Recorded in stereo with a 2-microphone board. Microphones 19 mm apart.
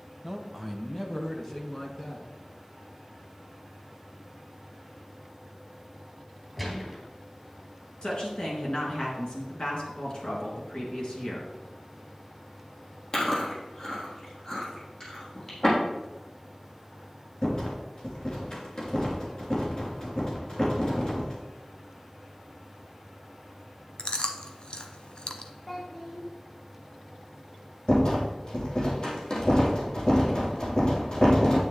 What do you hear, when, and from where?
0.2 s a man speaking: 15° right (ahead or behind), 1.0 m; by 2.3 s 30° left (ahead or behind), 2.5 m
6.6 s a gunshot: 5° left (ahead or behind), 3 m
8.0 s a woman speaking: 50° left (ahead or behind), 3.5 m
13.1 s chewing: 35° left (ahead or behind), 4 m
17.4 s a rattle: 40° left (ahead or behind), 3 m
24.0 s chewing: 45° left (ahead or behind), 1.0 m
25.7 s a child speaking: 25° left (ahead or behind), 1.3 m
27.9 s a rattle: 45° left (ahead or behind), 3.5 m